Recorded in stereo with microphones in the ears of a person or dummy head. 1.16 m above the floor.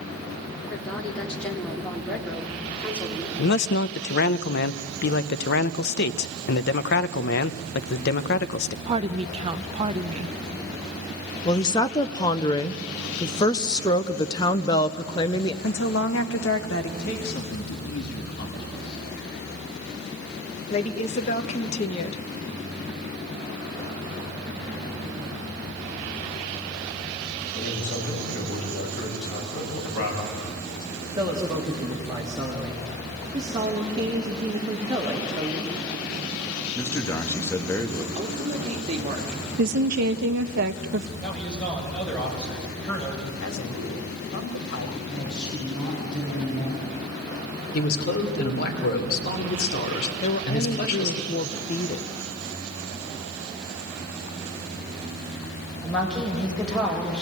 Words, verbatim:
We must not the tyrannical man be like the tyrannical state, and the democratical man like the democratical state. Pardon me, Count, pardon me. While he sat there pondering, the first stroke of the town bell proclaiming the until long after dark that it takes something to ease your comment. Lady Isabel continued. Philip spoke to reply sullenly. This solemn things that he from hell, I tell you. Mister Darcy said very little. This enchanting effect of... Now he is gone. Another officer, Colonel, has him. He was clothed in a black robe, spotted with stars, and his flesh was more beaded. The monkey and his guitar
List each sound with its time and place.
0.7 s a woman speaking: 5° left (ahead or behind), 3.5 m
3.4 s a man speaking: 65° left (ahead or behind), 0.6 m
8.9 s a woman speaking: 35° right (ahead or behind), 0.8 m
11.4 s a woman speaking: 20° left (ahead or behind), 0.6 m
15.6 s a woman speaking: 70° left (ahead or behind), 1.4 m
17.0 s a man speaking: 60° left (ahead or behind), 2 m
20.7 s a woman speaking: 40° left (ahead or behind), 1.4 m
27.4 s a man speaking: 55° left (ahead or behind), 7 m
31.1 s a man speaking: 20° right (ahead or behind), 3 m
36.8 s a man speaking: 15° left (ahead or behind), 1.5 m
38.1 s a woman speaking: 40° right (ahead or behind), 2.5 m
39.6 s a woman speaking: 65° right (ahead or behind), 0.8 m
41.2 s a man speaking: 5° left (ahead or behind), 6.5 m
43.4 s a man speaking: 85° left, 4 m
45.1 s a man speaking: 30° left (ahead or behind), 6.5 m
47.7 s a man speaking: 60° left (ahead or behind), 3.5 m
50.2 s a woman speaking: 40° left (ahead or behind), 1.1 m
55.8 s a woman speaking: 5° left (ahead or behind), 4.5 m